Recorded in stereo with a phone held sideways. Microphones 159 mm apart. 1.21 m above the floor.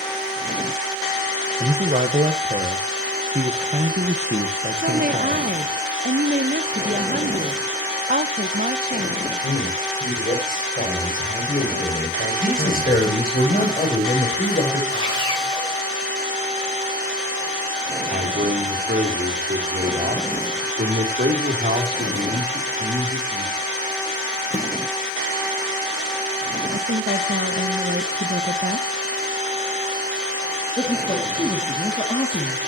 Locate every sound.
1.6 s a man speaking: 45° right (ahead or behind), 1.1 m
4.8 s a woman speaking: 65° right (ahead or behind), 0.9 m
9.4 s a man speaking: 55° left (ahead or behind), 6 m
12.4 s a man speaking: 55° left (ahead or behind), 4.5 m
14.9 s sawing: 30° left (ahead or behind), 7 m
18.1 s a man speaking: 70° right (ahead or behind), 3 m
24.5 s a snare drum: 40° left (ahead or behind), 2.5 m
26.7 s a woman speaking: 80° right, 1.2 m
30.8 s a woman speaking: 30° left (ahead or behind), 2 m